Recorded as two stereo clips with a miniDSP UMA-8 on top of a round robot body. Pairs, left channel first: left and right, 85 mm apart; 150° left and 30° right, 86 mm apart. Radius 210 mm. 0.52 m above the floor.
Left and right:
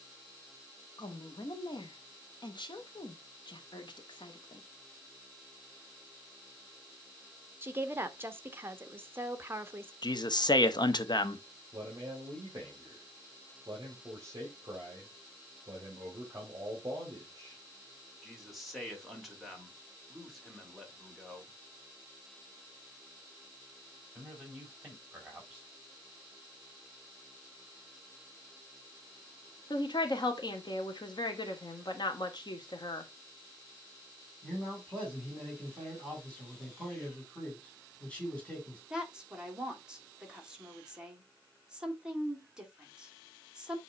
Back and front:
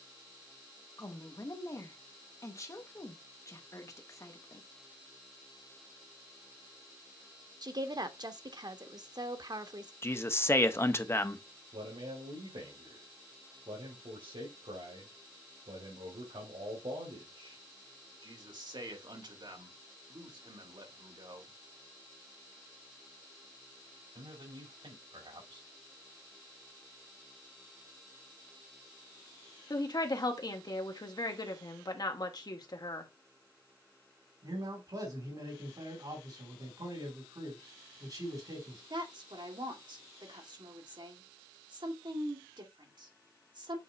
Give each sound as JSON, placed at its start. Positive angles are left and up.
{"t": 1.0, "sound": "a woman speaking", "azimuth_deg": 105, "distance_m": 1.9}
{"t": 7.6, "sound": "a woman speaking", "azimuth_deg": -35, "distance_m": 1.3}
{"t": 10.0, "sound": "a man speaking", "azimuth_deg": 95, "distance_m": 1.0}
{"t": 11.7, "sound": "a man speaking", "azimuth_deg": -35, "distance_m": 4.0}
{"t": 18.2, "sound": "a man speaking", "azimuth_deg": 0, "distance_m": 2.5}
{"t": 24.1, "sound": "a man speaking", "azimuth_deg": -15, "distance_m": 5.5}
{"t": 29.7, "sound": "a woman speaking", "azimuth_deg": 115, "distance_m": 1.8}
{"t": 34.4, "sound": "a man speaking", "azimuth_deg": 10, "distance_m": 3.5}
{"t": 38.9, "sound": "a woman speaking", "azimuth_deg": -10, "distance_m": 2.5}